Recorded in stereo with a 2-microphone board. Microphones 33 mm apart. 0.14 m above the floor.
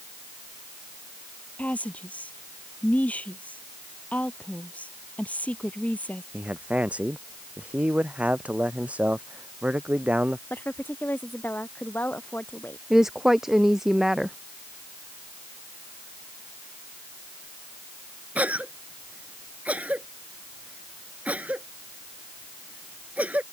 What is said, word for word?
Passages, niches, alcoves, and secret recesses. He had fancied that he would have to let himself vertically down the... But for particulars, Isabella could well afford to wait. It is quite an easy matter.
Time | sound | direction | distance
1.6 | a woman speaking | 50° left (ahead or behind) | ?
6.3 | a man speaking | 45° right (ahead or behind) | ?
10.5 | a woman speaking | 80° left | ?
12.9 | a woman speaking | 10° right (ahead or behind) | ?
18.4 | a cough | 50° right (ahead or behind) | ?